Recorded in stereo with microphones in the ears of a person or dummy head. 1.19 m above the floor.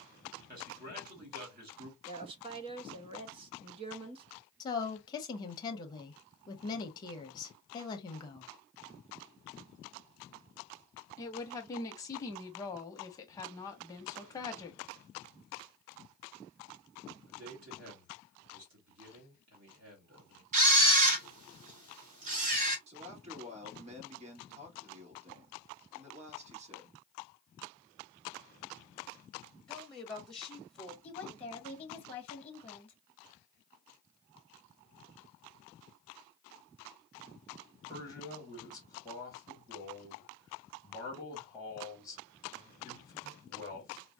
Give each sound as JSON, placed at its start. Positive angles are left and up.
{"t": 0.5, "sound": "a man speaking", "side_deg": -45, "distance_m": 2.0}
{"t": 2.1, "sound": "a woman speaking", "side_deg": -25, "distance_m": 0.7}
{"t": 4.6, "sound": "a woman speaking", "side_deg": 30, "distance_m": 0.8}
{"t": 11.2, "sound": "a woman speaking", "side_deg": 15, "distance_m": 0.7}
{"t": 17.3, "sound": "a man speaking", "side_deg": -60, "distance_m": 1.1}
{"t": 20.5, "sound": "a camera shutter", "side_deg": -40, "distance_m": 1.7}
{"t": 22.9, "sound": "a man speaking", "side_deg": -35, "distance_m": 1.4}
{"t": 29.7, "sound": "a woman speaking", "side_deg": 5, "distance_m": 1.0}
{"t": 31.0, "sound": "a woman speaking", "side_deg": 15, "distance_m": 0.9}
{"t": 37.9, "sound": "a man speaking", "side_deg": 0, "distance_m": 1.3}